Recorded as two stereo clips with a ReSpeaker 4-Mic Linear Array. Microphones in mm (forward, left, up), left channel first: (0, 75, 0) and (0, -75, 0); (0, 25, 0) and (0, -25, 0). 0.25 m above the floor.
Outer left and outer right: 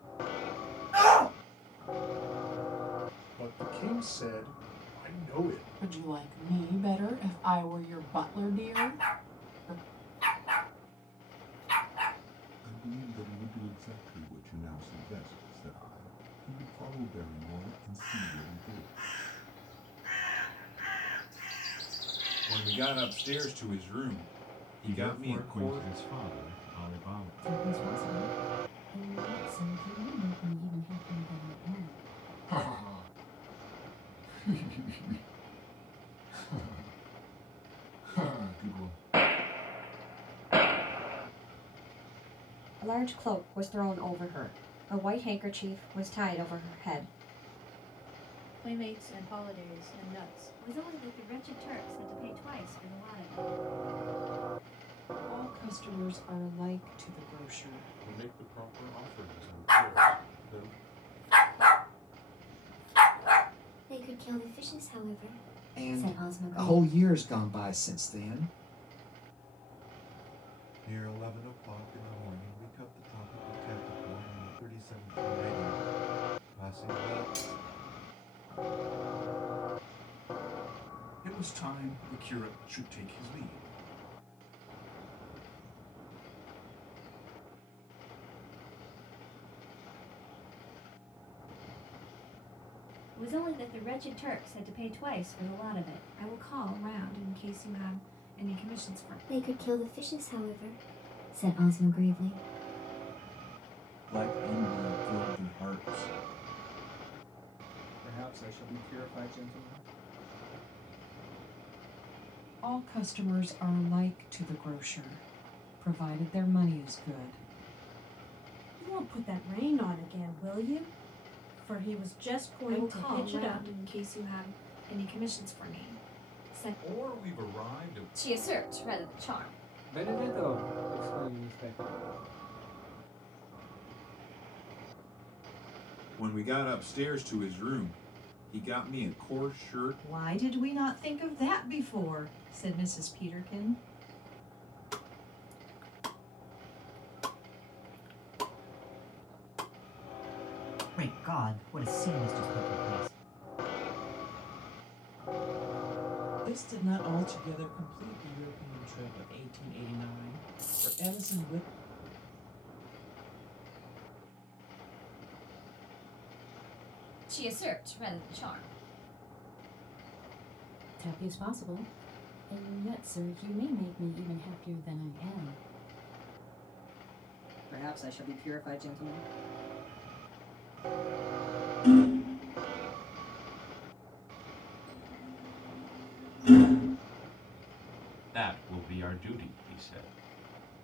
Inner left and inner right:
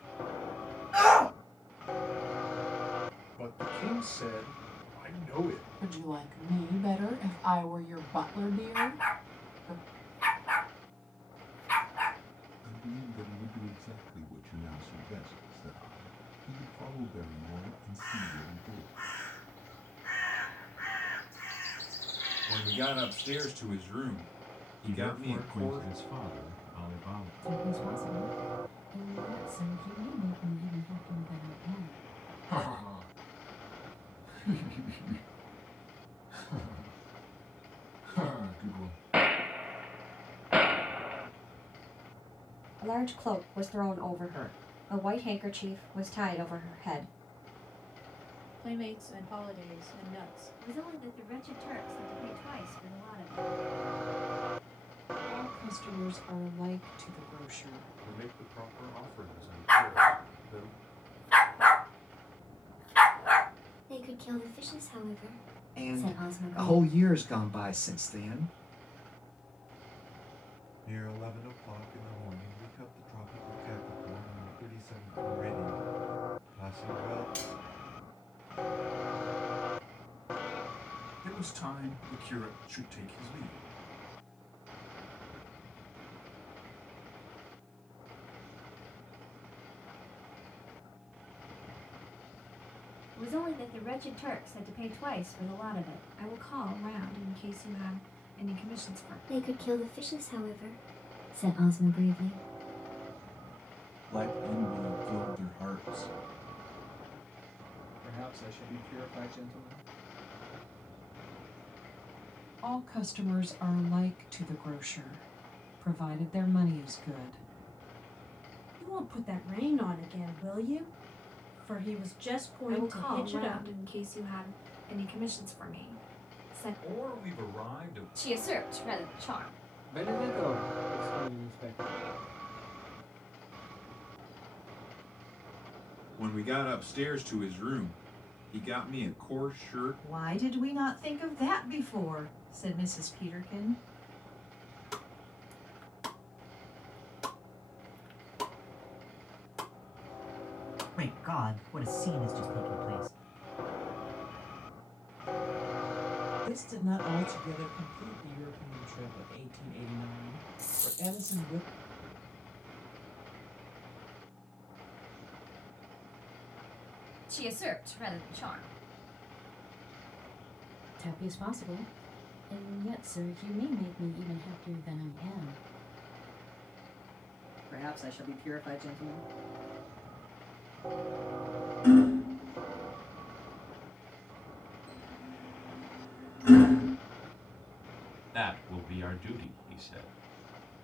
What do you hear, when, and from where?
0.9 s a shout: 10° right (ahead or behind), 1.5 m
3.4 s a man speaking: 25° left (ahead or behind), 1.0 m
5.8 s a woman speaking: 15° right (ahead or behind), 1.7 m
8.7 s a dog barking: 40° left (ahead or behind), 1.2 m
12.6 s a man speaking: 20° right (ahead or behind), 1.1 m
18.0 s a bird: 55° left (ahead or behind), 0.6 m
22.5 s a man speaking: 5° right (ahead or behind), 1.5 m
24.9 s a man speaking: 10° right (ahead or behind), 1.4 m
27.4 s a woman speaking: 20° left (ahead or behind), 0.9 m
32.5 s laughter: 20° left (ahead or behind), 2 m
39.1 s a gunshot: 20° right (ahead or behind), 0.5 m
42.8 s a woman speaking: 20° right (ahead or behind), 1.7 m
48.6 s a woman speaking: 5° left (ahead or behind), 0.9 m
50.6 s a woman speaking: 5° left (ahead or behind), 1.8 m
55.3 s a woman speaking: 5° right (ahead or behind), 1.2 m
58.0 s a man speaking: 40° left (ahead or behind), 1.4 m
59.7 s a dog barking: 30° left (ahead or behind), 0.6 m
63.9 s a woman speaking: 20° left (ahead or behind), 1.8 m
65.8 s a man speaking: 25° left (ahead or behind), 1.0 m
70.8 s a man speaking: 15° left (ahead or behind), 1.4 m
77.3 s cutlery clinking: 25° left (ahead or behind), 0.7 m
81.2 s a man speaking: 10° left (ahead or behind), 1.2 m
93.2 s a woman speaking: 35° left (ahead or behind), 1.2 m
96.2 s a woman speaking: 15° left (ahead or behind), 1.9 m
99.3 s a woman speaking: 20° left (ahead or behind), 1.2 m
104.1 s a man speaking: 15° left (ahead or behind), 0.9 m
108.0 s a man speaking: 15° right (ahead or behind), 1.5 m
112.6 s a woman speaking: 10° left (ahead or behind), 1.2 m
118.8 s a woman speaking: 15° right (ahead or behind), 1.1 m
122.7 s a woman speaking: 40° left (ahead or behind), 1.4 m
126.8 s a man speaking: centre (ahead or behind), 1.3 m
128.2 s a woman speaking: 15° left (ahead or behind), 1.2 m
129.9 s a man speaking: 15° right (ahead or behind), 1.5 m
136.2 s a man speaking: 20° left (ahead or behind), 0.9 m
140.0 s a woman speaking: 40° left (ahead or behind), 1.6 m
144.9 s a pop: centre (ahead or behind), 0.7 m
151.0 s a man speaking: 20° left (ahead or behind), 2 m
156.4 s a woman speaking: 40° left (ahead or behind), 1.4 m
160.6 s a dropped coin: 65° left (ahead or behind), 0.6 m
167.3 s a woman speaking: 35° left (ahead or behind), 1.2 m
171.0 s a woman speaking: 15° right (ahead or behind), 1.0 m
177.7 s a man speaking: 25° left (ahead or behind), 1.8 m
181.8 s hammering: 50° left (ahead or behind), 1.5 m
188.3 s a man speaking: 5° right (ahead or behind), 1.4 m